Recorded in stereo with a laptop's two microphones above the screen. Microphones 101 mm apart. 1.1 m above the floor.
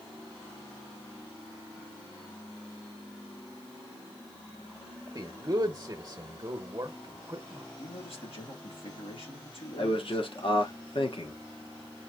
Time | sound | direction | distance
5.1 | a man speaking | 40° right (ahead or behind) | 0.9 m
7.8 | a man speaking | 65° left (ahead or behind) | 2 m
9.8 | a man speaking | 60° left (ahead or behind) | 1.0 m